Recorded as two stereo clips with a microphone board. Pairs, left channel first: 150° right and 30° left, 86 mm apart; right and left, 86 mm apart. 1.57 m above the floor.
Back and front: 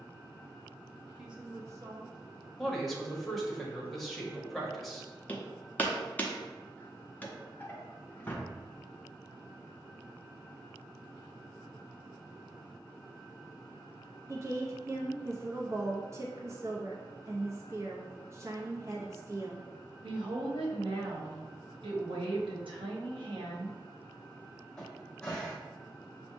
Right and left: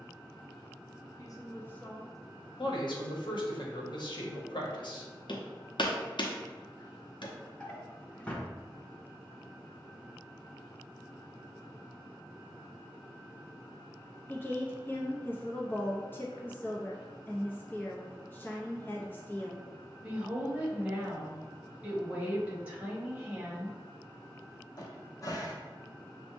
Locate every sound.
1.2 s a woman speaking: 55° right, 0.8 m; by 2.5 s 5° left, 1.2 m
2.6 s a man speaking: 60° right, 1.1 m
5.3 s hammering: 80° right, 0.6 m
7.6 s a drawer: 125° right, 0.6 m
14.3 s a woman speaking: 25° right, 0.6 m
20.0 s a woman speaking: 15° left, 1.1 m
24.8 s a cupboard door: 70° right, 0.8 m